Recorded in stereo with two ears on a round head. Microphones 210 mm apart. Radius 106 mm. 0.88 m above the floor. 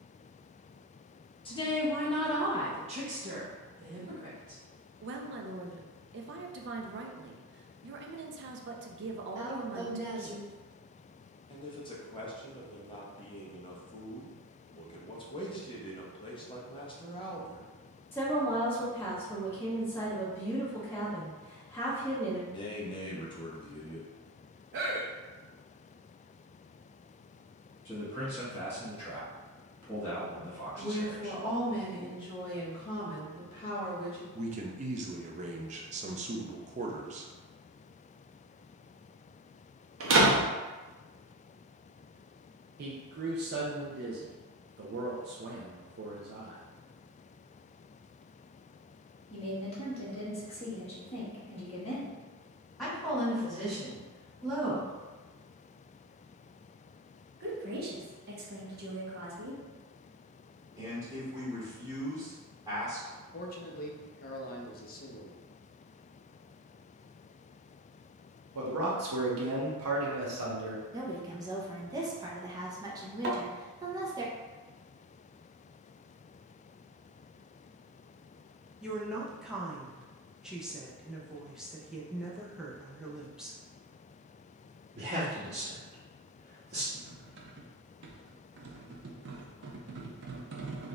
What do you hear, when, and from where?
1.4 s a woman speaking: 25° left (ahead or behind), 1.1 m; by 4.6 s 50° right (ahead or behind), 1.8 m
5.0 s a woman speaking: 50° right (ahead or behind), 0.5 m
9.3 s a woman speaking: 10° right (ahead or behind), 1.6 m
11.5 s a man speaking: 20° left (ahead or behind), 0.9 m
18.1 s a woman speaking: 10° left (ahead or behind), 0.9 m
22.5 s a man speaking: 20° left (ahead or behind), 0.5 m
24.7 s a man speaking: 55° right (ahead or behind), 0.7 m
27.9 s a man speaking: 10° left (ahead or behind), 1.6 m
30.8 s a woman speaking: 20° left (ahead or behind), 1.2 m
34.4 s a man speaking: 30° right (ahead or behind), 0.5 m
40.0 s a door slam: 60° right (ahead or behind), 1.0 m
42.8 s a man speaking: 45° right (ahead or behind), 0.5 m
49.3 s a woman speaking: 25° left (ahead or behind), 1.5 m
52.8 s a woman speaking: centre (ahead or behind), 1.8 m
57.4 s a woman speaking: 45° right (ahead or behind), 1.0 m
60.8 s a man speaking: 15° right (ahead or behind), 1.7 m
63.3 s a man speaking: 40° left (ahead or behind), 0.6 m
68.5 s a man speaking: 75° right (ahead or behind), 1.1 m
70.9 s a woman speaking: 15° right (ahead or behind), 0.7 m
73.2 s a thud: 50° right (ahead or behind), 0.9 m
78.8 s a woman speaking: centre (ahead or behind), 0.6 m
85.0 s a man speaking: 25° right (ahead or behind), 1.0 m
86.9 s cutlery clinking: 45° right (ahead or behind), 0.5 m